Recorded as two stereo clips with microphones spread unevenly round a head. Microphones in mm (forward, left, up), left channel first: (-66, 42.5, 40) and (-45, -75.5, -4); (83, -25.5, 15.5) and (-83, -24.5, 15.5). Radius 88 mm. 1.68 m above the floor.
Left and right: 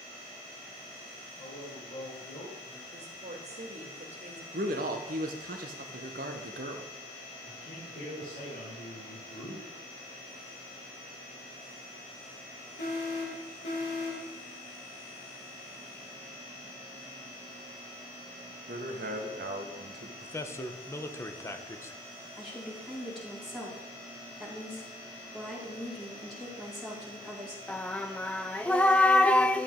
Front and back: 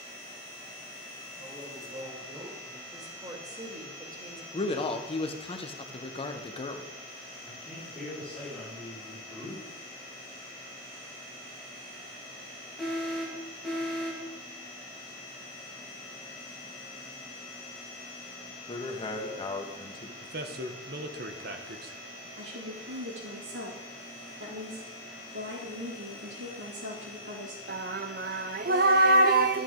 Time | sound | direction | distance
1.4 | a man speaking | 135° left | 5.5 m
2.9 | a woman speaking | 115° right | 2.5 m
4.5 | a man speaking | 60° right | 1.2 m
7.4 | a man speaking | 85° left | 5.5 m
12.8 | an alarm | 95° left | 3 m
18.7 | a man speaking | 60° right | 1.7 m
20.2 | a man speaking | 150° left | 1.0 m
22.4 | a woman speaking | 170° right | 5 m
27.7 | singing | 160° left | 0.6 m